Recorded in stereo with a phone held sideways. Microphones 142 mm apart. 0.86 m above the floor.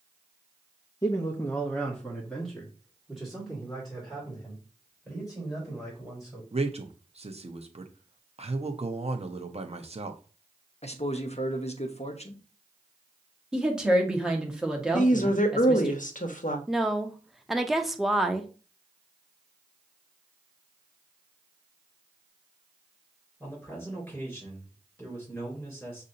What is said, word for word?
He'd been looking all around for an adventure, which is something he'd like to have happen to him, but he had seen nothing like one so. Rachel, Sissy whispered, I will go on a little by myself. I suppose you've heard of his good fortune? He had tarried behind in Philadelphia. These are the earliest Mister to fly. No, and I guess why. On the present occasion, there was no necessity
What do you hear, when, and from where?
1.0 s a man speaking: 25° left (ahead or behind), 0.5 m; by 6.4 s 5° right (ahead or behind), 4 m
6.5 s a man speaking: 45° right (ahead or behind), 0.7 m
10.8 s a man speaking: 50° left (ahead or behind), 0.8 m
13.5 s a woman speaking: 5° right (ahead or behind), 1.2 m
14.9 s a woman speaking: 65° left (ahead or behind), 0.8 m
16.7 s a woman speaking: centre (ahead or behind), 0.6 m
23.4 s a man speaking: 10° left (ahead or behind), 3 m